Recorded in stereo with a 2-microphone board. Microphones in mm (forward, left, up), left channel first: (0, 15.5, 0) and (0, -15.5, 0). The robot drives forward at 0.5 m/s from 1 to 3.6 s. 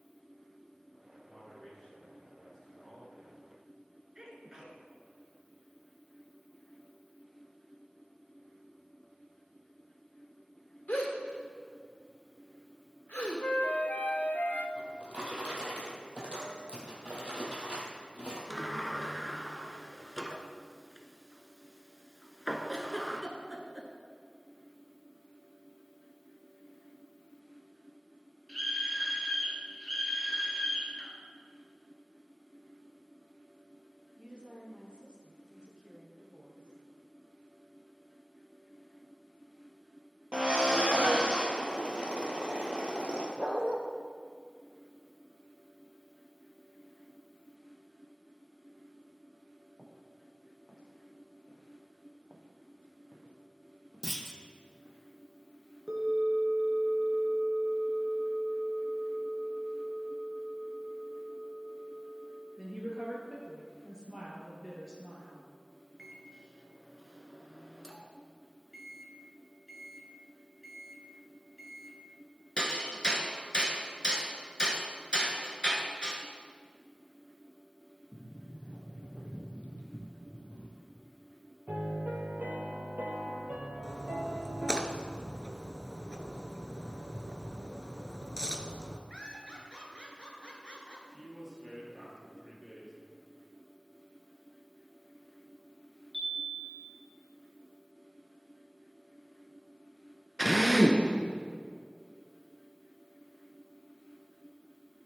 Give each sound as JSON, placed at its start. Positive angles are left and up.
{"t": 1.2, "sound": "a man speaking", "side_deg": 10, "distance_m": 3.0}
{"t": 4.2, "sound": "a sneeze", "side_deg": -20, "distance_m": 1.3}
{"t": 10.9, "sound": "a gasp", "side_deg": 50, "distance_m": 1.9}
{"t": 13.4, "sound": "a flute", "side_deg": 60, "distance_m": 0.6}
{"t": 14.8, "sound": "a drawer", "side_deg": -40, "distance_m": 1.8}
{"t": 18.5, "sound": "a sliding door", "side_deg": 15, "distance_m": 0.9}
{"t": 22.7, "sound": "a giggle", "side_deg": -15, "distance_m": 1.1}
{"t": 28.5, "sound": "a scream", "side_deg": 15, "distance_m": 1.8}
{"t": 34.2, "sound": "a woman speaking", "side_deg": -25, "distance_m": 2.0}
{"t": 40.3, "sound": "a drill", "side_deg": -35, "distance_m": 1.3}
{"t": 43.4, "sound": "a dog barking", "side_deg": -40, "distance_m": 1.1}
{"t": 49.8, "sound": "footsteps", "side_deg": -5, "distance_m": 2.5}
{"t": 54.0, "sound": "a clunk", "side_deg": 15, "distance_m": 0.7}
{"t": 55.9, "sound": "a bell", "side_deg": -30, "distance_m": 1.3}
{"t": 62.6, "sound": "a woman speaking", "side_deg": -20, "distance_m": 1.8}
{"t": 66.0, "sound": "a microwave", "side_deg": -15, "distance_m": 1.1}
{"t": 72.6, "sound": "hammering", "side_deg": 25, "distance_m": 1.0}
{"t": 78.1, "sound": "a sliding door", "side_deg": -55, "distance_m": 1.3}
{"t": 81.7, "sound": "a piano", "side_deg": -65, "distance_m": 1.3}
{"t": 83.8, "sound": "a splash", "side_deg": 20, "distance_m": 0.6}
{"t": 89.1, "sound": "laughter", "side_deg": 30, "distance_m": 1.4}
{"t": 91.1, "sound": "a woman speaking", "side_deg": 0, "distance_m": 3.0}
{"t": 96.1, "sound": "a chime", "side_deg": -45, "distance_m": 1.2}
{"t": 100.4, "sound": "a drill", "side_deg": 15, "distance_m": 0.9}